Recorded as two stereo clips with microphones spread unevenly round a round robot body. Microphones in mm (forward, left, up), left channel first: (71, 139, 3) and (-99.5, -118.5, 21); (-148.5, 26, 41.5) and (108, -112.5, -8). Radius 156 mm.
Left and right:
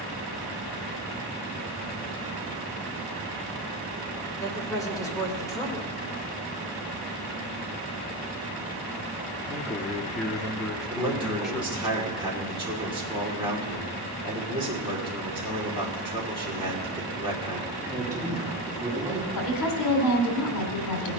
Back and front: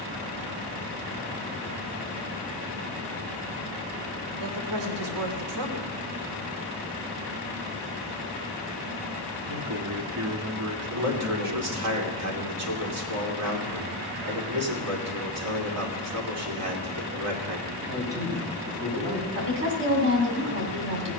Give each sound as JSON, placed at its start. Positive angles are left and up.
{"t": 4.4, "sound": "a woman speaking", "azimuth_deg": -25, "distance_m": 2.0}
{"t": 9.5, "sound": "a man speaking", "azimuth_deg": -35, "distance_m": 1.3}
{"t": 10.9, "sound": "a man speaking", "azimuth_deg": -45, "distance_m": 3.0}
{"t": 17.7, "sound": "a man speaking", "azimuth_deg": -55, "distance_m": 6.0}
{"t": 19.4, "sound": "a woman speaking", "azimuth_deg": 20, "distance_m": 2.5}